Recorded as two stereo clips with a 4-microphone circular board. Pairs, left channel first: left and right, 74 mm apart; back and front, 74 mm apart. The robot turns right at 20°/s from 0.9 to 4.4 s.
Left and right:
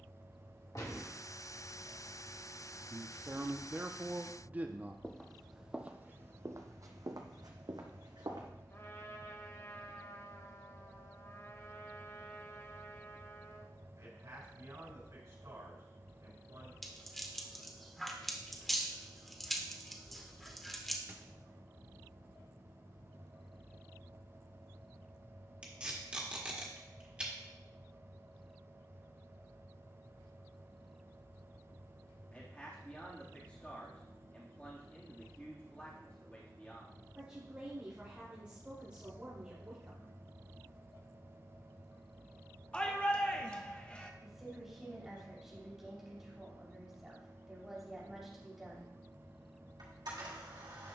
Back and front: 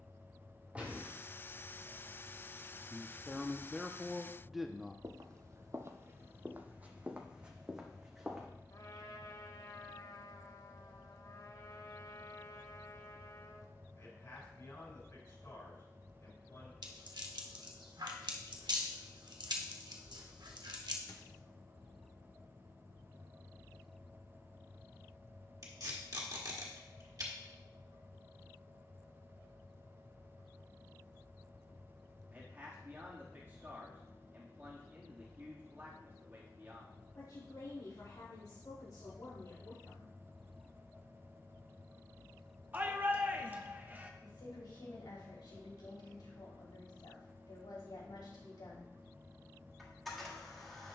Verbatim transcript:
The experiment, therefore, did not work. It passed beyond the fixed stars and plunged. It passed beyond the fixed stars and plunged into the huge blackness that waits beyond. But you blame me for having spoken so warmly at Wickham. Are you ready? The sacred human effort should be gained control over himself. There was yet much to be done.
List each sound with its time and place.
0.8 s a gunshot: 65° left, 1.7 m; by 1.2 s 75° left, 1.7 m
2.9 s a man speaking: 110° right, 0.6 m; by 4.9 s 80° right, 0.6 m
5.0 s footsteps: 20° left, 0.9 m; by 8.5 s 85° right, 1.8 m
8.7 s a trumpet: 145° left, 0.9 m
14.0 s a man speaking: 130° right, 4.5 m
16.8 s a rattle: 5° left, 0.9 m
21.1 s a squeak: 150° right, 0.8 m
25.6 s tape being pulled: 15° right, 1.6 m
32.3 s a man speaking: 40° left, 1.2 m
37.1 s a woman speaking: 160° right, 2.5 m
42.7 s a shout: 35° left, 0.8 m
44.2 s a woman speaking: 175° right, 2.5 m
49.8 s a camera shutter: 90° right, 3 m